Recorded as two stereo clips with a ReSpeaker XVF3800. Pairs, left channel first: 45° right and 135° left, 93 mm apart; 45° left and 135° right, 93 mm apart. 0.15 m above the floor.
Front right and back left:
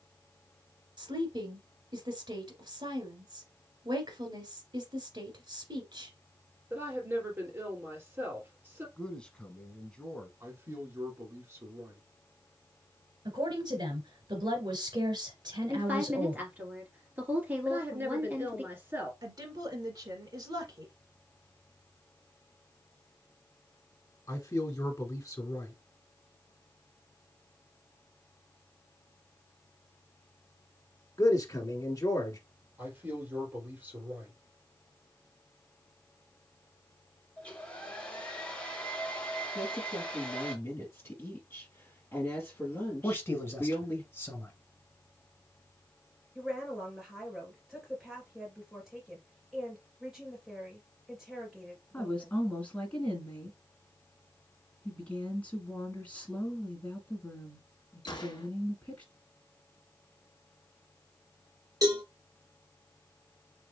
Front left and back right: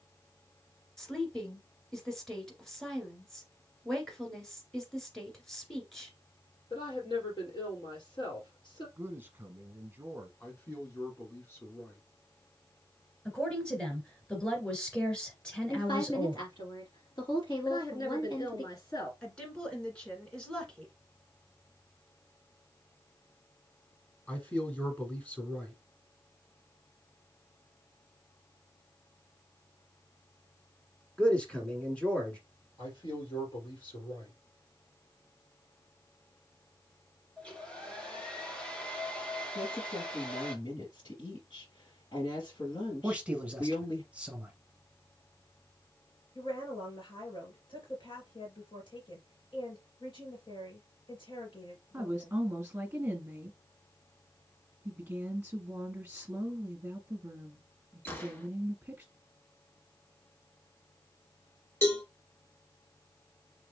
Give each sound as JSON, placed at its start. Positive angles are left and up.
{"t": 1.0, "sound": "a woman speaking", "azimuth_deg": 130, "distance_m": 1.8}
{"t": 6.7, "sound": "a woman speaking", "azimuth_deg": 70, "distance_m": 3.0}
{"t": 9.0, "sound": "a man speaking", "azimuth_deg": -110, "distance_m": 1.2}
{"t": 10.4, "sound": "a man speaking", "azimuth_deg": 95, "distance_m": 2.0}
{"t": 13.2, "sound": "a woman speaking", "azimuth_deg": 125, "distance_m": 2.0}
{"t": 15.7, "sound": "a woman speaking", "azimuth_deg": 65, "distance_m": 2.5}
{"t": 17.6, "sound": "a woman speaking", "azimuth_deg": 75, "distance_m": 2.5}
{"t": 19.2, "sound": "a woman speaking", "azimuth_deg": 120, "distance_m": 1.6}
{"t": 24.3, "sound": "a man speaking", "azimuth_deg": -20, "distance_m": 2.0}
{"t": 31.2, "sound": "a man speaking", "azimuth_deg": -25, "distance_m": 1.4}
{"t": 32.8, "sound": "a man speaking", "azimuth_deg": 70, "distance_m": 3.0}
{"t": 37.4, "sound": "a hair dryer", "azimuth_deg": -5, "distance_m": 1.6}
{"t": 39.5, "sound": "a woman speaking", "azimuth_deg": 10, "distance_m": 2.5}
{"t": 43.0, "sound": "a man speaking", "azimuth_deg": -75, "distance_m": 1.2}
{"t": 46.4, "sound": "a woman speaking", "azimuth_deg": 50, "distance_m": 3.0}
{"t": 51.9, "sound": "a woman speaking", "azimuth_deg": -90, "distance_m": 1.6}
{"t": 58.0, "sound": "a gunshot", "azimuth_deg": -20, "distance_m": 0.9}
{"t": 61.8, "sound": "a cowbell", "azimuth_deg": 100, "distance_m": 2.5}